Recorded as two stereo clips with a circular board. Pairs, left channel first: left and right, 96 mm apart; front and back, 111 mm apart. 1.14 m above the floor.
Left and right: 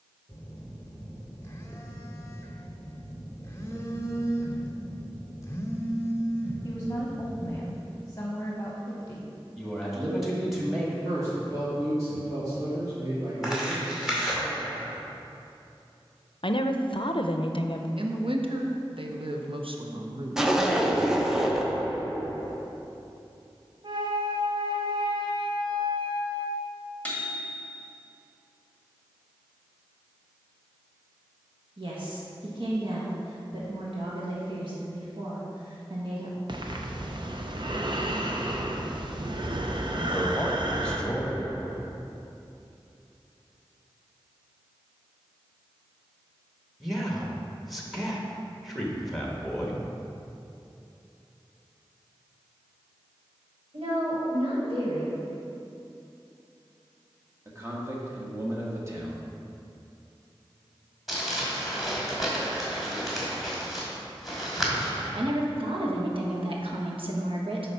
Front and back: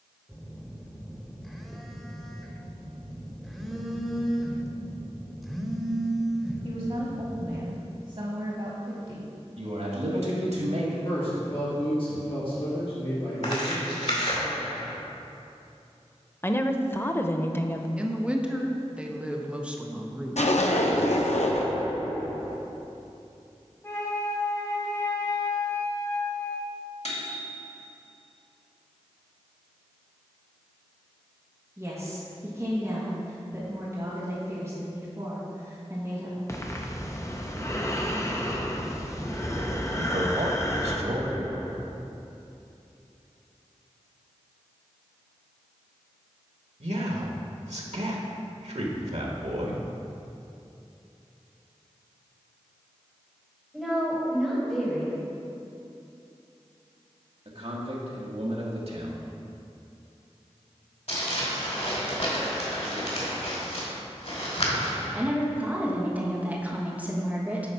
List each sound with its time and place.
0.3 s a phone buzzing: 85° left, 0.8 m
6.6 s a woman speaking: 150° left, 0.9 m
9.6 s a man speaking: straight behind, 1.9 m
11.0 s a man speaking: 35° right, 1.9 m
13.4 s tearing paper: 5° right, 2.5 m
16.4 s a woman speaking: 70° left, 0.5 m
18.0 s a woman speaking: 100° right, 0.8 m
20.4 s a zipper: 5° right, 0.8 m
23.8 s a flute: 60° right, 0.8 m
27.1 s a microwave: 15° left, 1.5 m
31.8 s a woman speaking: 115° right, 1.5 m
36.5 s breathing: 60° right, 0.7 m
40.0 s a man speaking: 170° left, 1.2 m
46.8 s a man speaking: straight behind, 1.2 m
53.7 s a woman speaking: 85° right, 3 m
57.5 s a man speaking: 150° right, 1.4 m
61.1 s crumpling: straight ahead, 2.5 m
65.2 s a woman speaking: 105° right, 1.3 m